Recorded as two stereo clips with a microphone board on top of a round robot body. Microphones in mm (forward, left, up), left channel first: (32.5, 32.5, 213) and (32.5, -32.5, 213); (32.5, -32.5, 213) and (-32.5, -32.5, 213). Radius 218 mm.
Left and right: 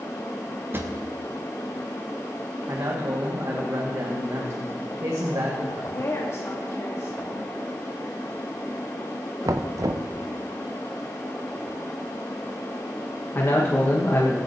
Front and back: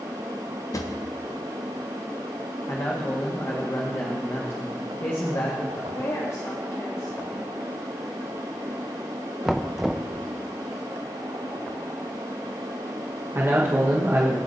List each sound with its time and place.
0.7 s a drawer: 35° right, 0.9 m
2.7 s a man speaking: 50° right, 2.0 m
5.9 s a woman speaking: 45° left, 1.5 m
9.4 s knocking: 95° right, 0.8 m
13.3 s a man speaking: 135° left, 1.7 m